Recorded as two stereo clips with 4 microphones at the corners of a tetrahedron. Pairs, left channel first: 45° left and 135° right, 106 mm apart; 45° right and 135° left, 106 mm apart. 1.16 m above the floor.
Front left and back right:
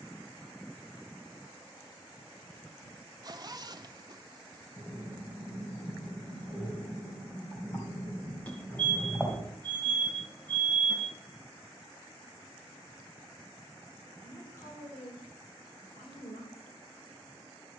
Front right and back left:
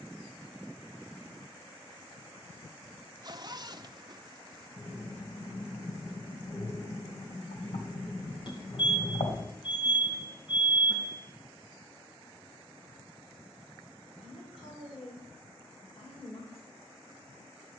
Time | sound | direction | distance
3.2 | a zipper | straight behind | 0.7 m
4.8 | breathing | 40° right | 3 m
8.5 | a fire alarm | 30° right | 2.0 m
14.2 | a woman speaking | 20° right | 5 m